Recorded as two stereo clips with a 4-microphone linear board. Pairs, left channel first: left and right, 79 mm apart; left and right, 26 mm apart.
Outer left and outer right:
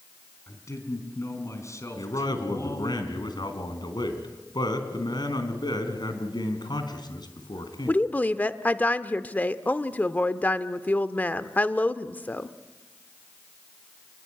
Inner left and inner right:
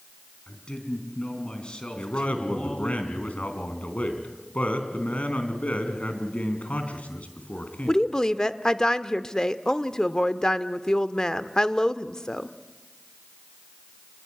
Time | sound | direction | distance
0.5 | a man speaking | 40° left (ahead or behind) | 4.5 m
2.0 | a man speaking | 65° left (ahead or behind) | 3.5 m
7.9 | a woman speaking | 20° left (ahead or behind) | 0.8 m